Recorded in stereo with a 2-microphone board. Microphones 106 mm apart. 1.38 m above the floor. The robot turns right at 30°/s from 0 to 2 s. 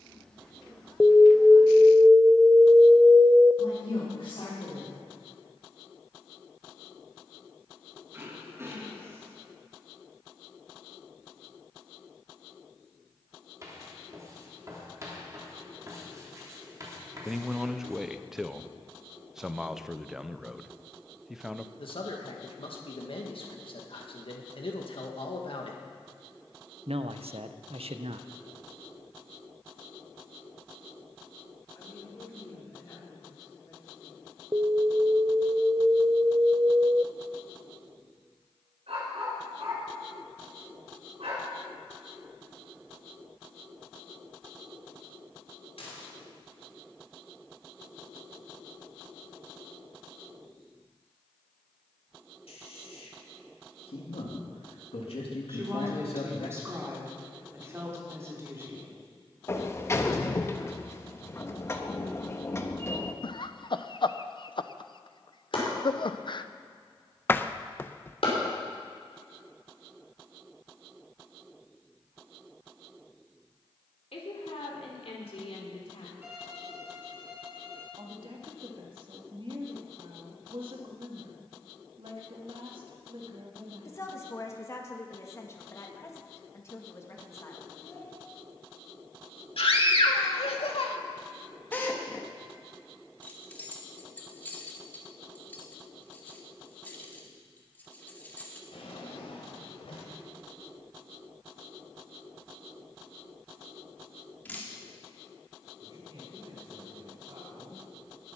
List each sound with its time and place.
1.0 s an alarm: 170° left, 0.5 m; by 3.5 s 160° right, 0.5 m
3.6 s a woman speaking: 80° left, 4 m
8.1 s throat clearing: 25° right (ahead or behind), 2.5 m
13.6 s writing: 35° right (ahead or behind), 3 m
17.2 s a man speaking: 5° right (ahead or behind), 0.7 m
21.8 s a man speaking: 65° left (ahead or behind), 2.0 m
26.9 s a man speaking: 85° right, 0.7 m
31.8 s a woman speaking: 40° left (ahead or behind), 4 m
34.5 s an alarm: 30° right (ahead or behind), 0.5 m
38.9 s a dog barking: 80° right, 6.5 m
45.8 s dishes clattering: 75° left (ahead or behind), 4.5 m
52.5 s a man speaking: 80° left, 3 m
55.5 s a woman speaking: 30° right (ahead or behind), 3 m
59.5 s a sliding door: 25° left (ahead or behind), 1.0 m
63.2 s laughter: 50° left (ahead or behind), 0.7 m
65.5 s chopping: 70° left (ahead or behind), 5 m
67.3 s a door slam: 20° left (ahead or behind), 0.6 m
74.1 s a woman speaking: 80° left, 3.5 m
76.2 s a violin: 20° right (ahead or behind), 4.5 m
78.0 s a woman speaking: 60° right (ahead or behind), 2.5 m
83.8 s a woman speaking: 30° left (ahead or behind), 1.9 m
87.8 s a child speaking: 35° left (ahead or behind), 4 m
89.6 s a scream: 75° left (ahead or behind), 2 m
91.7 s a drill: 20° left (ahead or behind), 1.9 m
93.2 s keys jangling: 15° left (ahead or behind), 2.0 m
98.7 s a drawer: 75° left (ahead or behind), 3 m
104.5 s dripping: 20° left (ahead or behind), 2.5 m
105.8 s a man speaking: 45° right (ahead or behind), 5 m